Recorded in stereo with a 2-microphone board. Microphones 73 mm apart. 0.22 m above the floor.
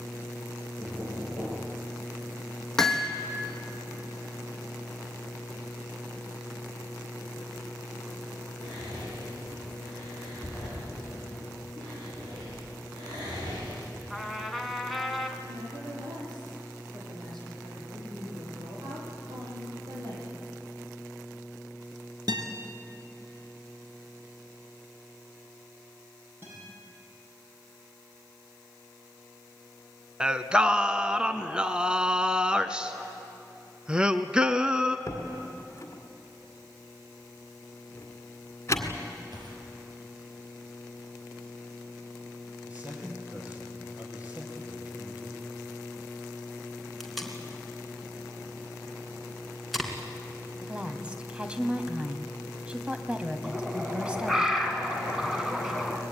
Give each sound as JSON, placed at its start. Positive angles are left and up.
{"t": 0.8, "sound": "knocking", "side_deg": -50, "distance_m": 4.0}
{"t": 2.8, "sound": "hammering", "side_deg": 5, "distance_m": 2.5}
{"t": 8.6, "sound": "whispering", "side_deg": -75, "distance_m": 6.0}
{"t": 14.1, "sound": "a trumpet", "side_deg": 0, "distance_m": 1.8}
{"t": 15.4, "sound": "a woman speaking", "side_deg": -70, "distance_m": 8.5}
{"t": 22.3, "sound": "a guitar", "side_deg": -70, "distance_m": 2.5}
{"t": 26.4, "sound": "a guitar", "side_deg": -30, "distance_m": 9.5}
{"t": 30.2, "sound": "singing", "side_deg": -15, "distance_m": 0.9}
{"t": 35.1, "sound": "a door slam", "side_deg": 40, "distance_m": 2.0}
{"t": 39.3, "sound": "a gunshot", "side_deg": -75, "distance_m": 5.5}
{"t": 42.6, "sound": "a man speaking", "side_deg": -20, "distance_m": 5.0}
{"t": 47.0, "sound": "tape being pulled", "side_deg": 0, "distance_m": 2.5}
{"t": 50.6, "sound": "a woman speaking", "side_deg": -15, "distance_m": 1.6}
{"t": 53.4, "sound": "a bird", "side_deg": -5, "distance_m": 2.5}